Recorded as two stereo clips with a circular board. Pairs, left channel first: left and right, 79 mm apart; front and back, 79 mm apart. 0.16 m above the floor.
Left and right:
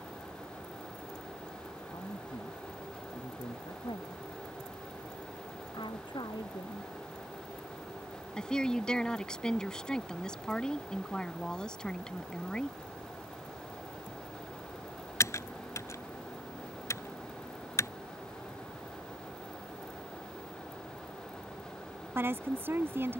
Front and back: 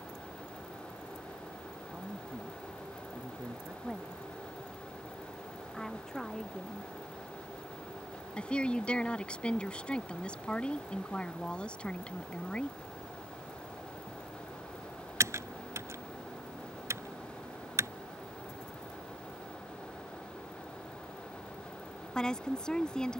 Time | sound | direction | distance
1.9 | a man speaking | 115° left | ?
3.8 | a woman speaking | 85° left | ?
8.4 | a woman speaking | 40° left | ?
15.2 | typing on a keyboard | 135° left | ?
22.1 | a woman speaking | 70° right | ?